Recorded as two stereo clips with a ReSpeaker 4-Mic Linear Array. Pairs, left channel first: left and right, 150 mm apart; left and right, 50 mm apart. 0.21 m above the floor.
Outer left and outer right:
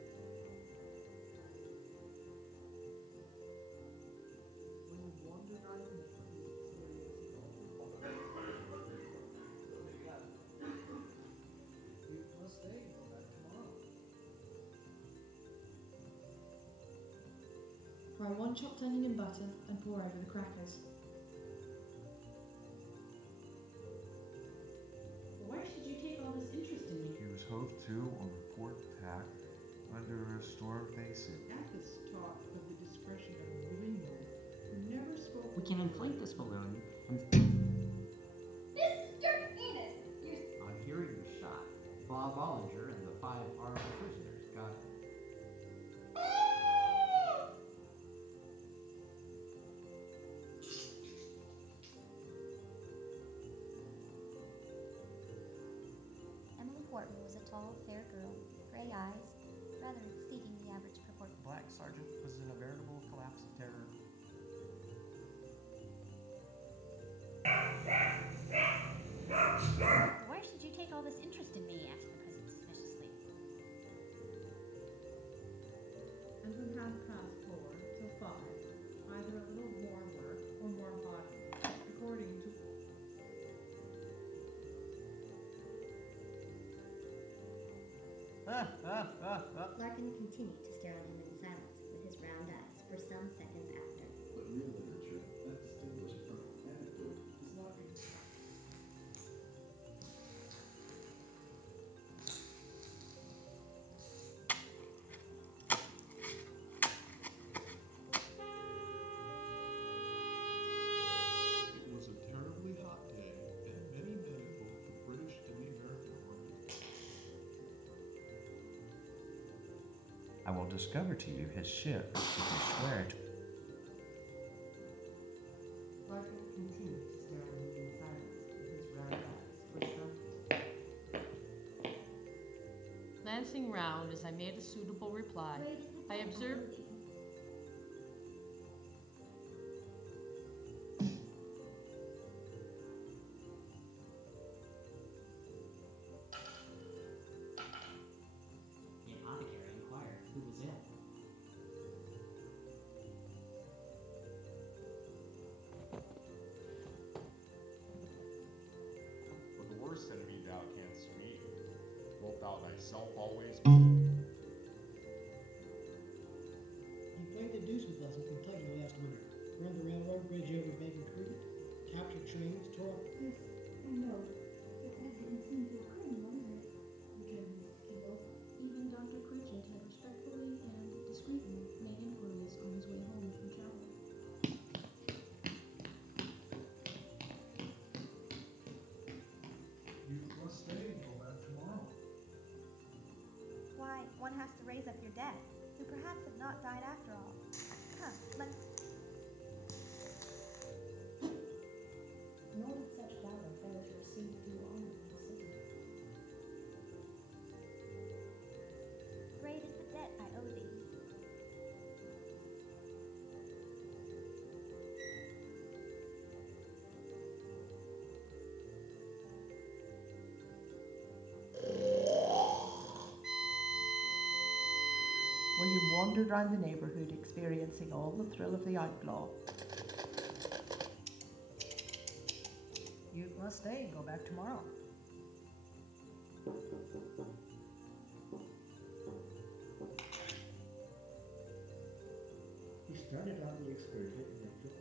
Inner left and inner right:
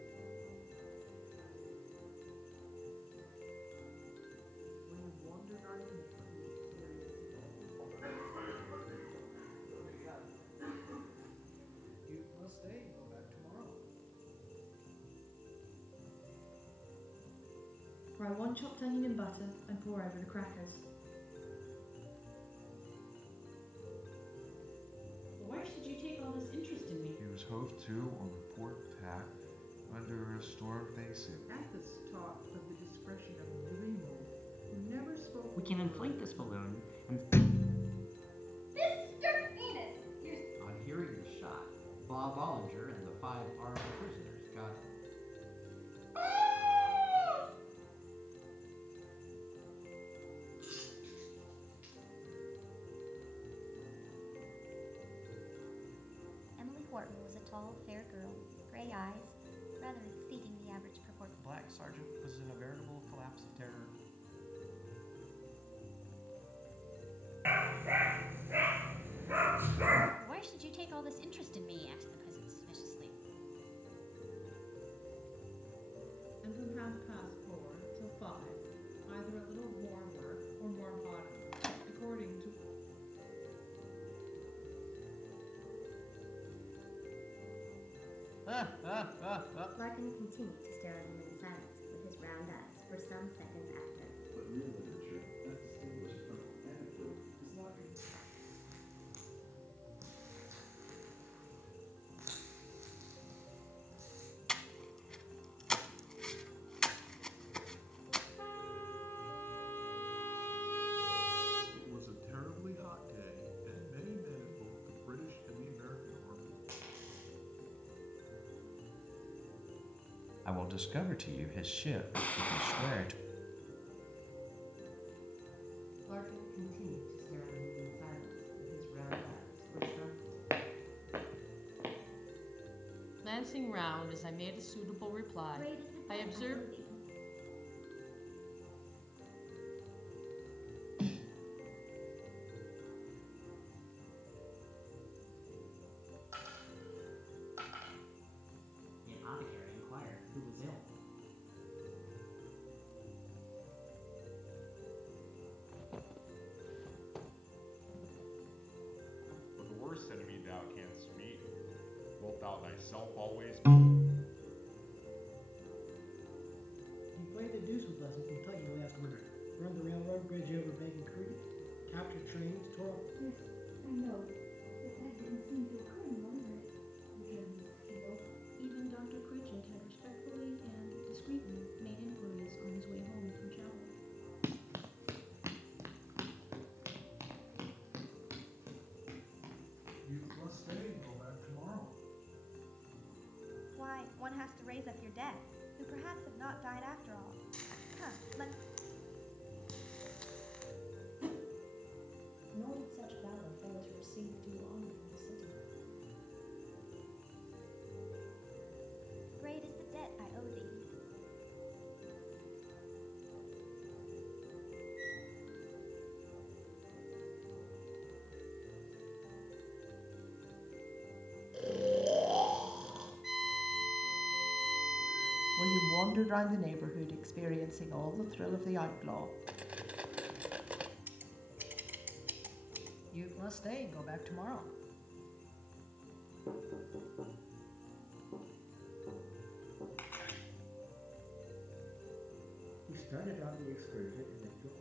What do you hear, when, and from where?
4.9 s a woman speaking: 35° right (ahead or behind), 2 m
7.8 s a cough: 60° right (ahead or behind), 7.5 m
12.1 s a man speaking: 35° right (ahead or behind), 3 m
18.2 s a woman speaking: 35° left (ahead or behind), 2.5 m
25.4 s a woman speaking: 10° left (ahead or behind), 3.5 m
27.2 s a man speaking: 20° right (ahead or behind), 1.2 m
31.5 s a woman speaking: 60° right (ahead or behind), 2.5 m
35.6 s a man speaking: 30° left (ahead or behind), 1.6 m
37.3 s a thud: 65° left (ahead or behind), 0.8 m
38.8 s a shout: 40° right (ahead or behind), 4.5 m
40.6 s a man speaking: 20° right (ahead or behind), 2 m
43.8 s a gunshot: 10° right (ahead or behind), 4.5 m
46.1 s a scream: 45° right (ahead or behind), 1.8 m
50.6 s a dropped coin: 40° right (ahead or behind), 6 m
56.6 s a woman speaking: 25° right (ahead or behind), 1.2 m
61.4 s a man speaking: 20° right (ahead or behind), 1.4 m
67.5 s a dog barking: 55° right (ahead or behind), 1.6 m
70.2 s a woman speaking: 15° right (ahead or behind), 1.1 m
76.4 s a woman speaking: 15° left (ahead or behind), 3 m
81.5 s a microwave: 15° left (ahead or behind), 0.7 m
88.5 s laughter: 20° left (ahead or behind), 1.2 m
89.8 s a woman speaking: 70° left (ahead or behind), 2.5 m
94.3 s a man speaking: 35° right (ahead or behind), 7 m
98.0 s frying: 85° right, 3.5 m
104.5 s breathing: 10° left (ahead or behind), 0.8 m
108.4 s a trumpet: 60° left (ahead or behind), 1.4 m
111.7 s a woman speaking: 55° right (ahead or behind), 1.9 m
116.7 s a dropped coin: 70° right (ahead or behind), 4 m
120.5 s a man speaking: 15° right (ahead or behind), 1.0 m
122.1 s an explosion: 30° left (ahead or behind), 1.2 m
126.1 s a woman speaking: 15° left (ahead or behind), 2.5 m
129.1 s footsteps: 50° right (ahead or behind), 2.5 m; by 131.9 s 55° right (ahead or behind), 3.5 m
133.2 s a woman speaking: 5° left (ahead or behind), 1.2 m
135.6 s a woman speaking: 30° right (ahead or behind), 2.5 m
141.0 s a snare drum: 25° right (ahead or behind), 0.5 m
146.3 s a dropped coin: 75° right (ahead or behind), 4 m
149.1 s a man speaking: 50° right (ahead or behind), 2.5 m
155.7 s footsteps: 5° right (ahead or behind), 1.1 m; by 159.4 s centre (ahead or behind), 4.5 m
159.6 s a man speaking: 30° left (ahead or behind), 1.4 m
163.7 s a piano: 55° right (ahead or behind), 0.6 m
167.2 s a man speaking: 60° left (ahead or behind), 2.5 m
173.2 s a woman speaking: 65° right (ahead or behind), 4 m
178.6 s a woman speaking: 25° left (ahead or behind), 2.5 m
184.4 s running footsteps: 60° right (ahead or behind), 1.1 m; by 191.0 s 75° right (ahead or behind), 6.5 m
190.0 s a man speaking: 80° right, 9 m
193.8 s a woman speaking: 20° right (ahead or behind), 1.0 m
197.5 s frying: 20° left (ahead or behind), 1.3 m
201.2 s a whoosh: 35° right (ahead or behind), 1.6 m
202.5 s a woman speaking: 15° right (ahead or behind), 4.5 m
209.4 s a woman speaking: 10° right (ahead or behind), 1.1 m
215.0 s a squeak: 30° right (ahead or behind), 4 m
221.5 s snoring: 20° right (ahead or behind), 2.5 m
223.2 s a violin: 5° right (ahead or behind), 1.5 m
225.6 s a woman speaking: 10° right (ahead or behind), 1.1 m
229.5 s cutlery clinking: 30° right (ahead or behind), 0.6 m
231.1 s scissors: 50° right (ahead or behind), 0.8 m
233.1 s a man speaking: 20° left (ahead or behind), 1.2 m
236.5 s knocking: 60° right (ahead or behind), 4 m
240.0 s a camera shutter: 50° left (ahead or behind), 1.7 m
242.9 s a man speaking: 65° right (ahead or behind), 3.5 m